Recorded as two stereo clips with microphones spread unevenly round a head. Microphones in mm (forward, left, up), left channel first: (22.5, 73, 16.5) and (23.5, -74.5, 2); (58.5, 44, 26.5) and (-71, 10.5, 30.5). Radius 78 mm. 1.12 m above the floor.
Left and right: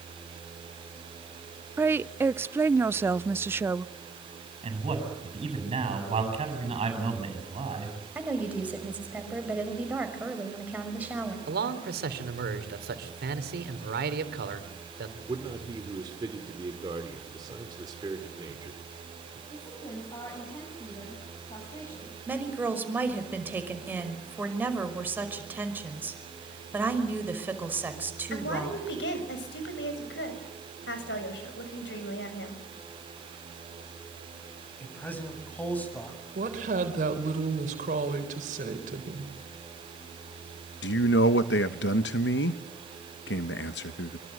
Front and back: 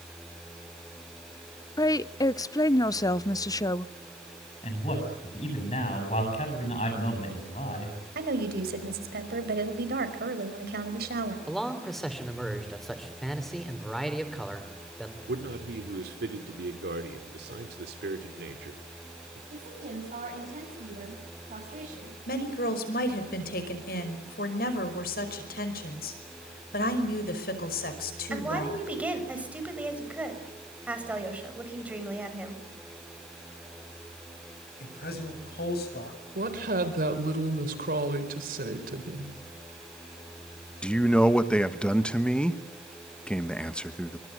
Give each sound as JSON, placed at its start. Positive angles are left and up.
{"t": 1.8, "sound": "a woman speaking", "azimuth_deg": -30, "distance_m": 0.8}
{"t": 4.6, "sound": "a man speaking", "azimuth_deg": -35, "distance_m": 8.0}
{"t": 8.2, "sound": "a woman speaking", "azimuth_deg": -170, "distance_m": 5.5}
{"t": 11.5, "sound": "a man speaking", "azimuth_deg": -75, "distance_m": 3.5}
{"t": 15.3, "sound": "a man speaking", "azimuth_deg": -155, "distance_m": 2.5}
{"t": 19.5, "sound": "a woman speaking", "azimuth_deg": 160, "distance_m": 7.5}
{"t": 22.3, "sound": "a woman speaking", "azimuth_deg": -10, "distance_m": 5.5}
{"t": 28.3, "sound": "a woman speaking", "azimuth_deg": 115, "distance_m": 7.0}
{"t": 34.8, "sound": "a man speaking", "azimuth_deg": 10, "distance_m": 7.5}
{"t": 36.4, "sound": "a woman speaking", "azimuth_deg": -135, "distance_m": 4.5}
{"t": 40.8, "sound": "a man speaking", "azimuth_deg": 95, "distance_m": 1.3}